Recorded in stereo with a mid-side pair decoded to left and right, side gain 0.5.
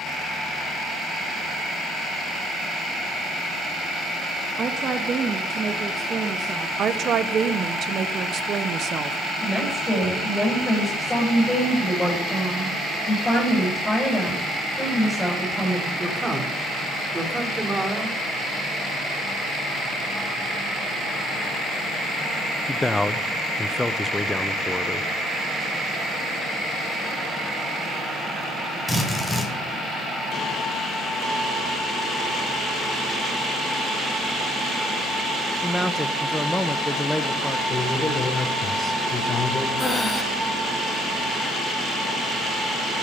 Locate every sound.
4.6 s a woman speaking: 40° right, 1.8 m
6.8 s a woman speaking: 55° right, 1.3 m
9.4 s a woman speaking: 15° left, 8 m
16.0 s a man speaking: 20° right, 4 m
22.7 s a man speaking: 15° left, 0.9 m
28.9 s a drill: 5° left, 6.5 m
35.6 s a man speaking: 5° left, 1.2 m
37.7 s a man speaking: 25° left, 5 m
39.8 s breathing: 15° left, 7 m